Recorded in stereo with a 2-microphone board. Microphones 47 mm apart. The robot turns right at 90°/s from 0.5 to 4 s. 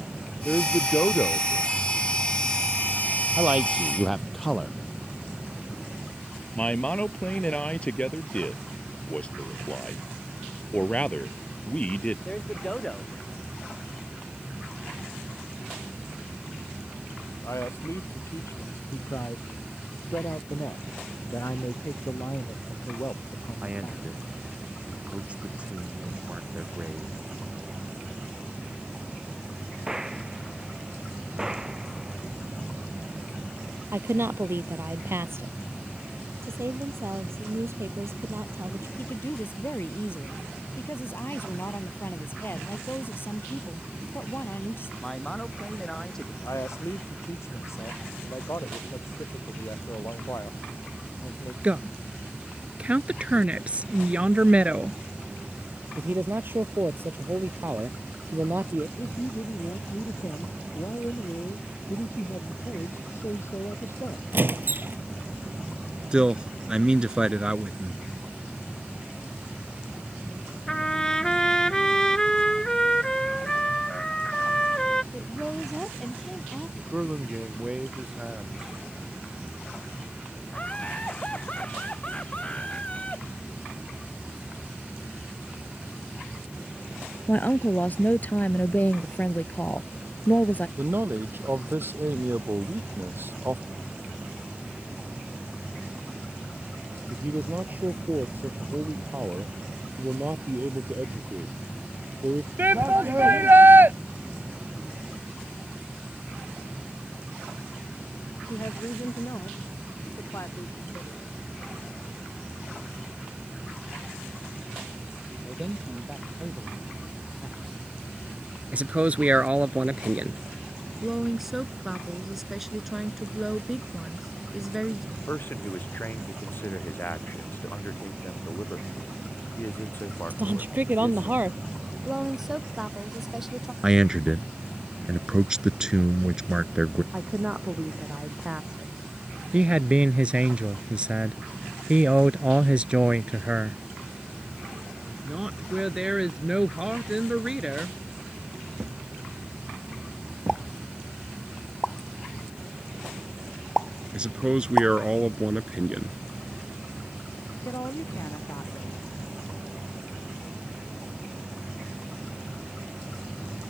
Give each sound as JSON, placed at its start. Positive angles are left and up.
{"t": 0.5, "sound": "a man speaking", "azimuth_deg": 10}
{"t": 3.4, "sound": "a man speaking", "azimuth_deg": -55}
{"t": 6.5, "sound": "a man speaking", "side_deg": 25}
{"t": 12.2, "sound": "a man speaking", "side_deg": 15}
{"t": 17.4, "sound": "a man speaking", "side_deg": 80}
{"t": 18.9, "sound": "a man speaking", "side_deg": 80}
{"t": 23.6, "sound": "a man speaking", "side_deg": -25}
{"t": 29.9, "sound": "a gunshot", "side_deg": -15}
{"t": 33.9, "sound": "a woman speaking", "side_deg": -60}
{"t": 36.4, "sound": "a woman speaking", "side_deg": -65}
{"t": 39.0, "sound": "a woman speaking", "side_deg": 50}
{"t": 45.0, "sound": "a man speaking", "side_deg": 15}
{"t": 46.4, "sound": "a man speaking", "side_deg": 80}
{"t": 51.6, "sound": "a woman speaking", "side_deg": -30}
{"t": 56.0, "sound": "a man speaking", "side_deg": -50}
{"t": 59.0, "sound": "a man speaking", "side_deg": 65}
{"t": 64.3, "sound": "a squeak", "side_deg": -50}
{"t": 66.1, "sound": "a man speaking", "side_deg": -20}
{"t": 70.7, "sound": "a trumpet", "side_deg": 15}
{"t": 75.1, "sound": "a woman speaking", "side_deg": 0}
{"t": 76.9, "sound": "a man speaking", "side_deg": -15}
{"t": 80.5, "sound": "laughter", "side_deg": 25}
{"t": 87.3, "sound": "a woman speaking", "side_deg": 35}
{"t": 90.8, "sound": "a man speaking", "side_deg": -50}
{"t": 97.1, "sound": "a man speaking", "side_deg": -40}
{"t": 102.6, "sound": "a shout", "side_deg": -45}
{"t": 108.5, "sound": "a woman speaking", "side_deg": 85}
{"t": 115.4, "sound": "a man speaking", "side_deg": -5}
{"t": 118.7, "sound": "a man speaking", "side_deg": -30}
{"t": 121.0, "sound": "a woman speaking", "side_deg": -5}
{"t": 125.2, "sound": "a man speaking", "side_deg": 50}
{"t": 130.3, "sound": "a woman speaking", "side_deg": -40}
{"t": 132.0, "sound": "a woman speaking", "side_deg": -10}
{"t": 133.8, "sound": "a man speaking", "side_deg": -15}
{"t": 137.1, "sound": "a woman speaking", "side_deg": -20}
{"t": 139.5, "sound": "a man speaking", "side_deg": -25}
{"t": 145.2, "sound": "a woman speaking", "side_deg": -15}
{"t": 148.8, "sound": "a thud", "side_deg": -45}
{"t": 150.5, "sound": "a pop", "side_deg": 15}
{"t": 154.1, "sound": "a man speaking", "side_deg": -20}
{"t": 157.6, "sound": "a woman speaking", "side_deg": 70}